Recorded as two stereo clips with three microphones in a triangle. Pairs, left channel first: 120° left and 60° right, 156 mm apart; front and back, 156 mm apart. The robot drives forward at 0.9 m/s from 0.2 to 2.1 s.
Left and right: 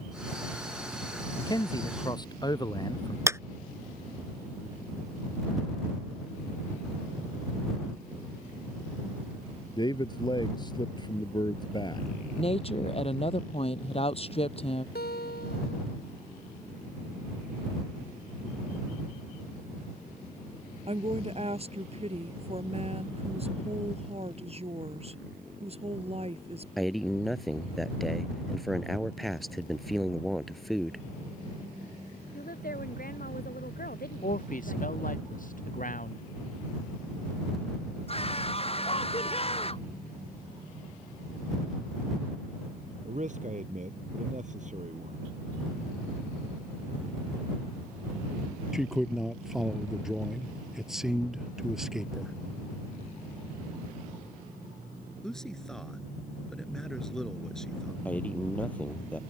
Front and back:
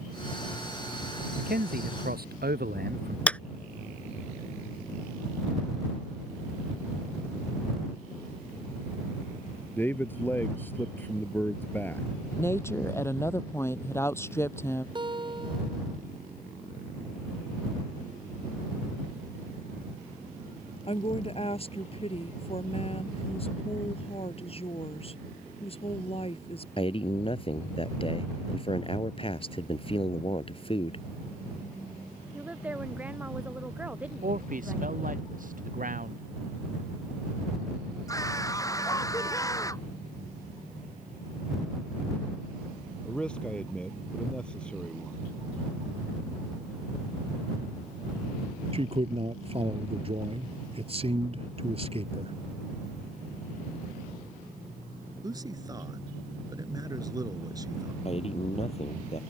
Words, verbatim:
Mackenzie has crossed overland from David's legs slipped from the bird's back. Nature at another point had outstripped him. I'm going to ask your pity for a man whose whole heart is yours, whose whole life is... I had eaten nothing that day, and for an hour past had been feeling the want of food. You lived there when Grandma was a little girl, didn't you? Orpheus right. fell lifeless to the ground. A risk, I admit, but a necessary one. She could not follow the drawing. It seemed to escape her. Lucy thought, but it matters little what she thought. I had eaten nothing that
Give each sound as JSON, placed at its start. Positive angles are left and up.
{"t": 1.4, "sound": "a man speaking", "azimuth_deg": -175}
{"t": 3.3, "sound": "a clap", "azimuth_deg": -60}
{"t": 9.8, "sound": "a man speaking", "azimuth_deg": 70}
{"t": 12.4, "sound": "a woman speaking", "azimuth_deg": 70}
{"t": 14.9, "sound": "a guitar", "azimuth_deg": 120}
{"t": 20.9, "sound": "a woman speaking", "azimuth_deg": -30}
{"t": 26.8, "sound": "a man speaking", "azimuth_deg": 30}
{"t": 32.3, "sound": "a woman speaking", "azimuth_deg": 100}
{"t": 34.2, "sound": "a man speaking", "azimuth_deg": 150}
{"t": 38.1, "sound": "a scream", "azimuth_deg": 70}
{"t": 43.0, "sound": "a man speaking", "azimuth_deg": -80}
{"t": 48.7, "sound": "a man speaking", "azimuth_deg": -145}
{"t": 55.2, "sound": "a man speaking", "azimuth_deg": -160}
{"t": 58.0, "sound": "a man speaking", "azimuth_deg": 40}